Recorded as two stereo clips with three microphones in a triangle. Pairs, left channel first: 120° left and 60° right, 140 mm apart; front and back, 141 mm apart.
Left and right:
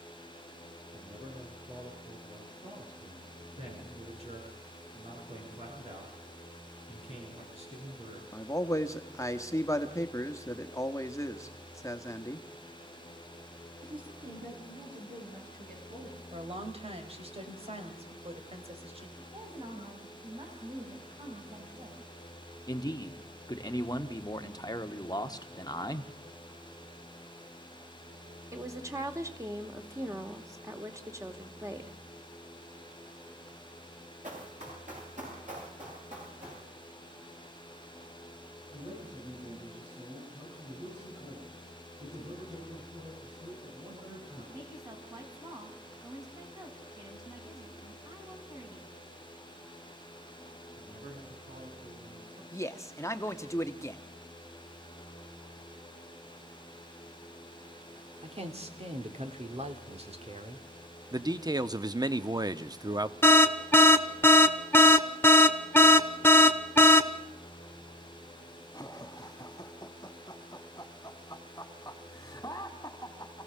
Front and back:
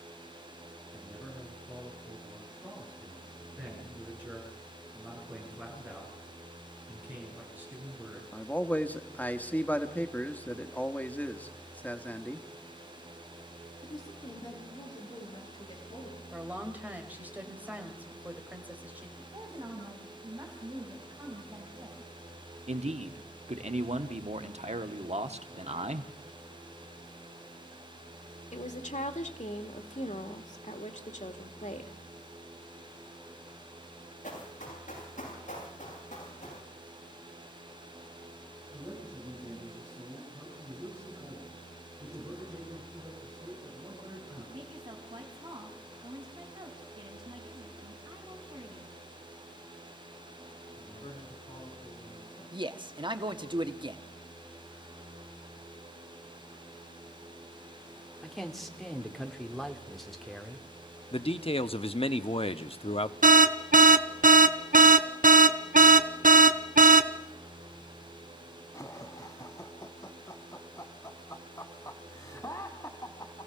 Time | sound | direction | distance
0.9 | a man speaking | 90° right | 8 m
3.6 | a man speaking | 100° right | 9 m
8.3 | a man speaking | 70° left | 1.2 m
13.8 | a woman speaking | 60° right | 7.5 m
16.3 | a woman speaking | 100° right | 3 m
19.2 | a woman speaking | 115° right | 3.5 m
22.7 | a man speaking | 175° left | 1.2 m
28.5 | a woman speaking | 5° left | 1.8 m
34.2 | running footsteps | 30° right | 10 m
38.7 | a man speaking | 120° right | 10 m
44.5 | a woman speaking | 125° right | 5 m
50.8 | a man speaking | 55° right | 6.5 m
52.5 | a man speaking | 170° left | 1.1 m
58.2 | a man speaking | 90° right | 2.0 m
61.1 | a man speaking | 10° right | 0.8 m
63.2 | an alarm | 170° right | 0.9 m
68.7 | laughter | 60° left | 1.6 m